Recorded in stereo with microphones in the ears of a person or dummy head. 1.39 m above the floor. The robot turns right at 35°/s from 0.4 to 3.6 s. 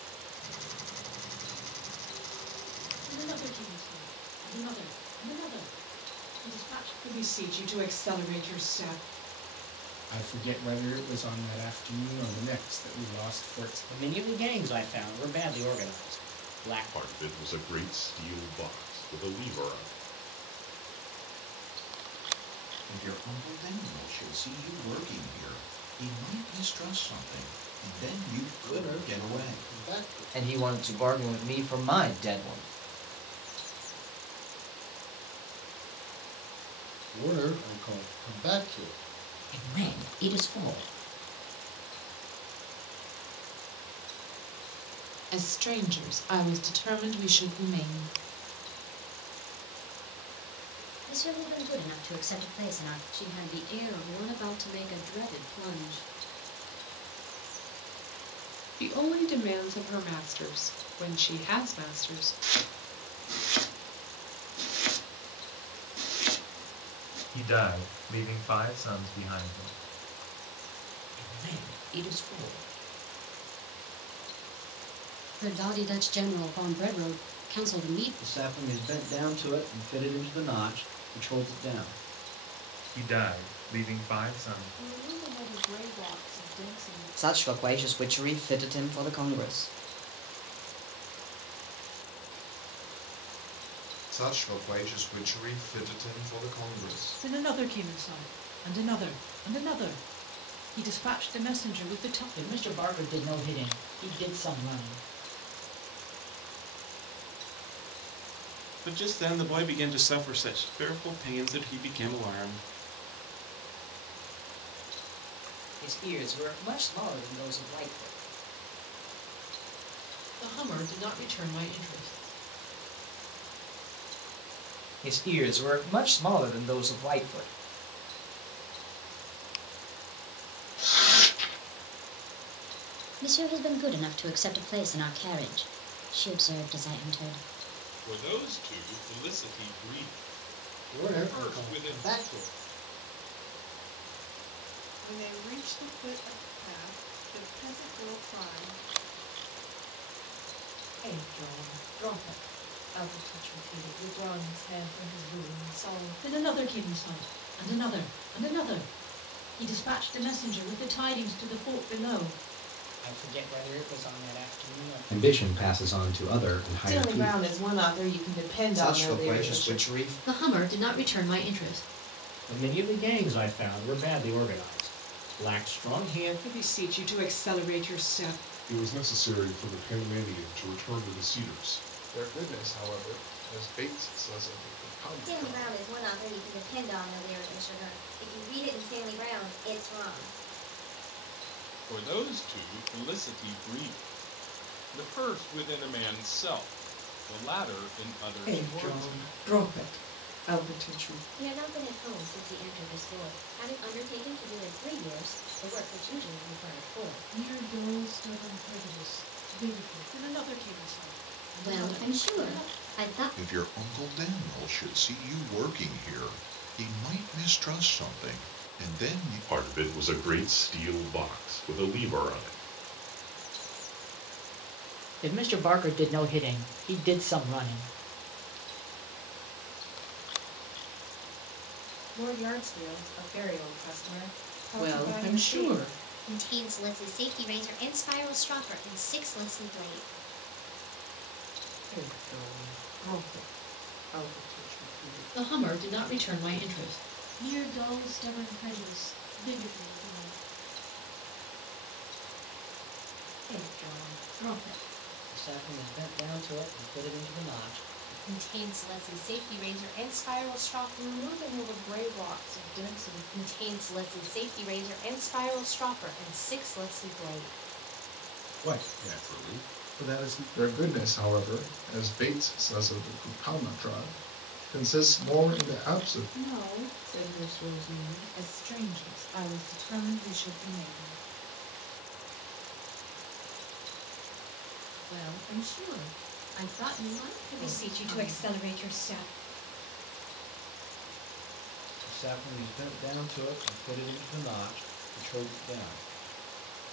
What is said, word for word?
You to accelerate your step. I forget whether it was on that afternoon or the next that we lost Forts. The many of the gangs I found were badly organized. Black part of it was a great steel box with a lever on it. If your Uncle Daniel should see you working here, he might mistrust something, and then you couldn't get away. And he wanted to bargain with me for my dead one. Warner, Uncle, come back here. And when it is full. As strangers, I was determined we should remain. Has Hurley been good enough to accept a place in our... She had the air of one about to make a dreaded plunge. The only demands of her masters, when she has masters... He died, leaving five sons behind him. And when it is full. The doughty Dutch general von Bredrode counseled a meet. The sapling is bent down to it and fitted into the notch, which holds it down. He died, leaving five sons. Such loquacious witchery fitted him for the Congress. Such loquacious witchery fitted him for the Congress. Then another came inside, and another, and another. He dispatched the messenger with the top. If Mister Barker did no hitting, he did some running. But just then the boy began to suffer such fearful pains that he became alarmed. His ears were much smaller than those of Lightfoot. The hummer did not return my interest. His ears were much smaller than those of Lightfoot. Monsieur has been good enough to accept a place in our carriage, she observed as I entered. For those two, Felicity breathed. Warner, first with him back here. When they reached the foot of the path, the peasant girl cried, "Hey, John, drop it. Out of touch with you, withdrawing his hand from his wound, song." Then another came in sight, and another, and another. He dispatched a messenger with the tidings to the fort below. I forget whether it was on that afternoon or... Ambition passes on to other and higher Stanley Brown is one author you can depend on. Such loquacious witchery. The hummer did not return my interest. But many of the gangs I found were badly organized. Lacked strong hands. I beseech you to accelerate your step. It was necessary for the Panamanian to return to the Cedars. Their goodness, however, as Bates says of the Stanley Brown is one author you can depend on, no lyric and sugar. If you read it in Stanley Brown, it's wrong. For those two, Felicity breathed. The first within a man's self, the latter in others' Hey, John, drop it. Out of touch with. He had not been at home since he entered this fort, having undertaken to do in three years the work which usually required four. Mere dull, stubborn prejudice, bigotry. Then another came inside. Well, I'm sure. I thought if your Uncle Daniel should see you working here, he might mistrust something, and then you... Part of it was a great steel box with a lever on it. If Mister Barker did no hitting, he did some running. Lord Yardsfield, a very old customer. Well, I'm sure. Contains Litz's safety razor and spiral stropper and six Litz's blade. Hey, John, drop it. Out of touch with you. The hummer did not return my interest. Mere dull, stubborn prejudice, bigotry, if you like. Hey, John, drop it. The sapling is bent down to it and fitted into the notch. Contains Litz's safety razor and spiral stropper. Remove the little gray blocks of density. Contains Litz's safety razor and spiral stropper and six Litz's blade. Quite naturally, for that is their goodness, however, as Bates says of the Kupalma tribe, consists more in the absence. No, said Nurse Rosemary, as strangers, I was determined we should remain. Well, I'm sure. I thought you might. I beseech you to accelerate your step. The sapling is bent down to it and fitted into the notch, which holds it down.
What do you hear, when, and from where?
3.1 s a woman speaking: 15° left (ahead or behind), 1.5 m; by 6.9 s 30° left (ahead or behind), 1.5 m
7.0 s a woman speaking: 35° right (ahead or behind), 1.0 m
10.1 s a man speaking: 20° left (ahead or behind), 1.9 m
13.9 s a man speaking: 55° right (ahead or behind), 0.9 m
16.9 s a man speaking: 30° left (ahead or behind), 0.5 m
22.9 s a man speaking: 75° right (ahead or behind), 1.0 m
28.6 s a man speaking: 40° left (ahead or behind), 1.4 m
30.3 s a man speaking: 5° left (ahead or behind), 0.8 m
37.1 s a man speaking: 65° right (ahead or behind), 0.9 m
39.5 s a woman speaking: 85° left, 0.9 m
45.3 s a woman speaking: 70° right (ahead or behind), 0.8 m
51.1 s a woman speaking: 70° left (ahead or behind), 1.0 m
53.1 s a woman speaking: 50° left (ahead or behind), 0.7 m
58.8 s a woman speaking: 60° left (ahead or behind), 0.6 m
62.4 s chopping: 60° right (ahead or behind), 0.6 m
67.3 s a man speaking: 90° left, 0.8 m
71.2 s a woman speaking: 50° right (ahead or behind), 0.7 m
75.4 s a woman speaking: 60° right (ahead or behind), 1.0 m
78.2 s a man speaking: 45° right (ahead or behind), 0.9 m
83.0 s a man speaking: 50° right (ahead or behind), 0.8 m
84.8 s a woman speaking: centre (ahead or behind), 0.9 m
87.2 s a man speaking: 25° right (ahead or behind), 0.5 m
94.1 s a man speaking: 70° left (ahead or behind), 0.9 m
97.2 s a woman speaking: 50° right (ahead or behind), 0.6 m
102.3 s a man speaking: 25° right (ahead or behind), 1.1 m
108.8 s a man speaking: 55° right (ahead or behind), 0.7 m
115.8 s a man speaking: 55° left (ahead or behind), 1.1 m
120.4 s a woman speaking: 30° left (ahead or behind), 1.6 m
125.0 s a man speaking: 5° right (ahead or behind), 0.9 m
130.8 s tearing paper: 40° left (ahead or behind), 0.6 m
133.2 s a woman speaking: 25° right (ahead or behind), 0.6 m
138.1 s a man speaking: 60° left (ahead or behind), 0.9 m
140.9 s a man speaking: 80° right, 0.9 m
145.0 s a woman speaking: 75° right (ahead or behind), 1.1 m
151.0 s a woman speaking: 40° left (ahead or behind), 1.6 m
156.2 s a woman speaking: 30° left (ahead or behind), 1.4 m
163.0 s a man speaking: 45° right (ahead or behind), 0.9 m
165.1 s a man speaking: 35° left (ahead or behind), 0.5 m
166.9 s a woman speaking: 10° left (ahead or behind), 1.0 m
168.8 s a man speaking: 40° left (ahead or behind), 1.5 m
170.3 s a woman speaking: 75° left (ahead or behind), 0.7 m
172.5 s a man speaking: 60° left (ahead or behind), 1.8 m
176.4 s a woman speaking: 40° left (ahead or behind), 0.5 m
178.7 s a man speaking: 15° left (ahead or behind), 1.6 m
182.1 s a man speaking: 5° left (ahead or behind), 0.9 m
185.2 s a woman speaking: 35° right (ahead or behind), 1.1 m
191.9 s a man speaking: 20° left (ahead or behind), 0.6 m
198.5 s a woman speaking: 50° left (ahead or behind), 0.8 m
201.4 s a woman speaking: 10° right (ahead or behind), 0.9 m
207.3 s a woman speaking: 80° right, 1.5 m
210.1 s a woman speaking: 70° right (ahead or behind), 0.8 m
211.6 s a woman speaking: 75° right (ahead or behind), 0.8 m
213.4 s a man speaking: 55° right (ahead or behind), 0.6 m
219.5 s a man speaking: 10° right (ahead or behind), 0.7 m
225.2 s a man speaking: 10° right (ahead or behind), 0.7 m
232.2 s a woman speaking: 50° left (ahead or behind), 1.2 m
234.8 s a woman speaking: 45° right (ahead or behind), 0.8 m
236.3 s a woman speaking: 45° left (ahead or behind), 0.8 m
241.9 s a woman speaking: 60° right (ahead or behind), 0.9 m
245.3 s a woman speaking: 35° left (ahead or behind), 1.7 m
247.4 s a woman speaking: 15° left (ahead or behind), 1.5 m
253.5 s a woman speaking: 45° right (ahead or behind), 0.7 m
255.3 s a man speaking: 30° right (ahead or behind), 0.8 m
258.3 s a woman speaking: 10° right (ahead or behind), 1.0 m
261.0 s a woman speaking: 10° right (ahead or behind), 0.9 m
263.3 s a woman speaking: 5° left (ahead or behind), 0.6 m
268.6 s a man speaking: 65° right (ahead or behind), 1.3 m
270.6 s a man speaking: 70° left (ahead or behind), 1.7 m
276.3 s a woman speaking: 65° left (ahead or behind), 0.5 m
278.4 s a woman speaking: 60° right (ahead or behind), 1.1 m
285.1 s a woman speaking: 50° right (ahead or behind), 1.3 m
287.5 s a woman speaking: 35° left (ahead or behind), 0.7 m
292.1 s a man speaking: 35° left (ahead or behind), 0.7 m